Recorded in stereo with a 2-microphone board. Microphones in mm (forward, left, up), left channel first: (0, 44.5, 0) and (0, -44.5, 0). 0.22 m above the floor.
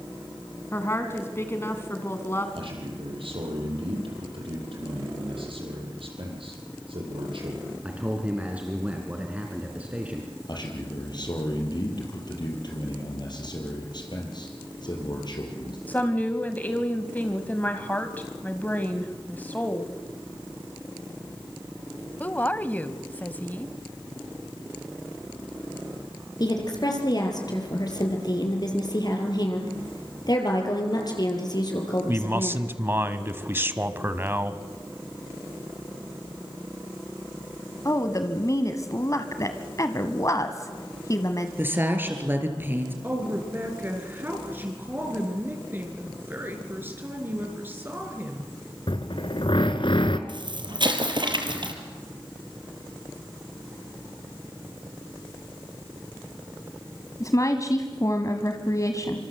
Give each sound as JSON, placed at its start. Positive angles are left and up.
{"t": 0.7, "sound": "a woman speaking", "side_deg": 30, "distance_m": 2.0}
{"t": 2.5, "sound": "a man speaking", "side_deg": -75, "distance_m": 7.5}
{"t": 7.8, "sound": "a man speaking", "side_deg": -15, "distance_m": 2.5}
{"t": 10.5, "sound": "a man speaking", "side_deg": 55, "distance_m": 5.0}
{"t": 15.9, "sound": "a woman speaking", "side_deg": 20, "distance_m": 1.3}
{"t": 22.2, "sound": "a woman speaking", "side_deg": 20, "distance_m": 1.0}
{"t": 26.4, "sound": "a woman speaking", "side_deg": 50, "distance_m": 5.0}
{"t": 32.1, "sound": "a man speaking", "side_deg": -25, "distance_m": 1.2}
{"t": 37.9, "sound": "a woman speaking", "side_deg": 40, "distance_m": 1.3}
{"t": 41.6, "sound": "a woman speaking", "side_deg": -20, "distance_m": 3.5}
{"t": 43.0, "sound": "a woman speaking", "side_deg": -20, "distance_m": 4.0}
{"t": 48.9, "sound": "a drill", "side_deg": 70, "distance_m": 1.5}
{"t": 50.3, "sound": "an explosion", "side_deg": -60, "distance_m": 2.5}
{"t": 57.2, "sound": "a woman speaking", "side_deg": 40, "distance_m": 1.5}